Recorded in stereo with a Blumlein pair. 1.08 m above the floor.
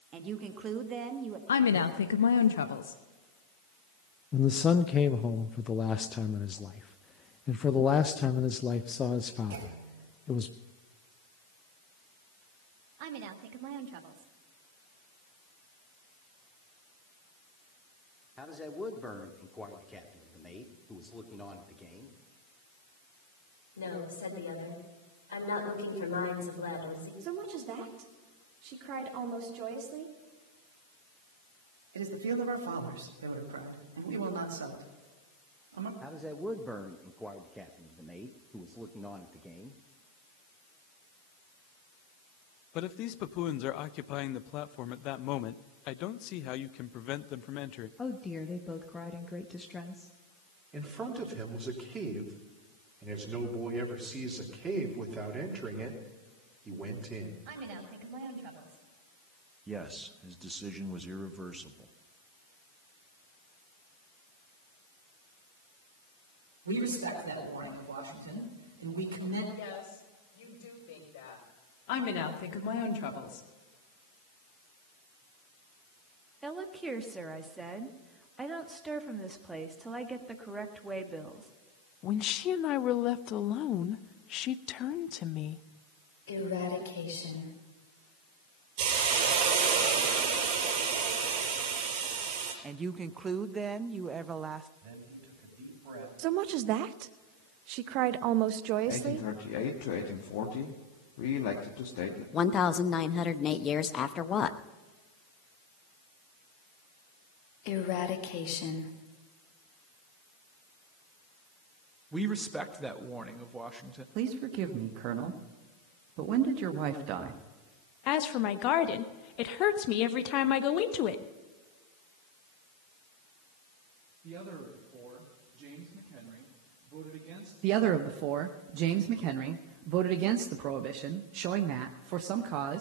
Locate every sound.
0.1 s a woman speaking: 25° right, 1.6 m
1.5 s a woman speaking: 70° left, 0.7 m
4.3 s a man speaking: 25° left, 0.6 m
9.5 s a clunk: 65° right, 4 m
13.0 s a woman speaking: 45° right, 1.5 m
18.4 s a man speaking: 10° left, 2 m
23.8 s a woman speaking: 70° left, 3.5 m
27.2 s a woman speaking: 40° right, 2.5 m
31.9 s a man speaking: 65° right, 2.0 m
36.0 s a man speaking: straight ahead, 1.0 m
42.8 s a man speaking: 40° left, 0.6 m
48.0 s a woman speaking: 15° left, 1.0 m
50.7 s a man speaking: 20° right, 3 m
57.5 s a woman speaking: 40° right, 5.5 m
59.7 s a man speaking: 15° right, 1.1 m
66.7 s a man speaking: 70° right, 3.5 m
69.5 s a woman speaking: 60° left, 4.5 m
71.9 s a woman speaking: 50° left, 2 m
76.4 s a woman speaking: 15° right, 1.6 m
82.0 s a woman speaking: 35° left, 0.6 m
86.3 s a woman speaking: 65° left, 4 m
88.8 s a hiss: 45° right, 5.5 m
92.6 s a woman speaking: 20° right, 0.7 m
94.8 s a man speaking: 45° right, 5.5 m
96.2 s a woman speaking: 40° right, 0.7 m
98.9 s a man speaking: 50° left, 1.5 m
102.3 s a woman speaking: 25° left, 0.9 m
107.7 s a woman speaking: 45° left, 1.7 m
112.1 s a man speaking: 10° right, 1.4 m
114.2 s a man speaking: 40° right, 1.4 m
118.1 s a woman speaking: 40° left, 0.9 m
124.2 s a man speaking: 35° right, 2.5 m
127.6 s a man speaking: 40° right, 0.8 m